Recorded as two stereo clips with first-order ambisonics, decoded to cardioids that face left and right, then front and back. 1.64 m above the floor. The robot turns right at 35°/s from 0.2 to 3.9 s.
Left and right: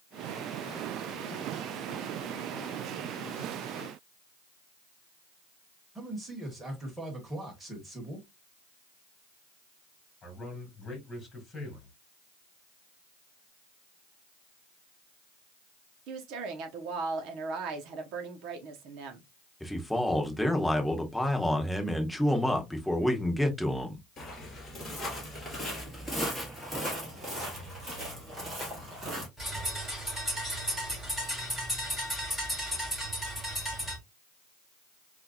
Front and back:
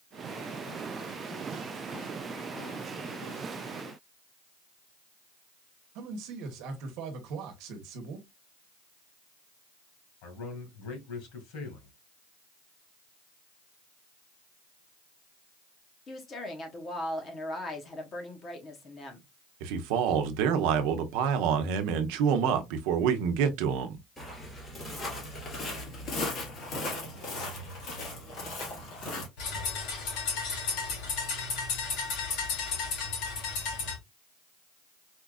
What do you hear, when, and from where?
6.0 s a man speaking: 175° right, 1.0 m
10.2 s a man speaking: 15° left, 1.9 m
16.1 s a woman speaking: 65° right, 0.9 m
19.6 s a man speaking: 175° left, 0.7 m
24.2 s footsteps: 60° left, 1.7 m; by 29.3 s 35° right, 3 m
29.4 s a bird: 5° right, 2.5 m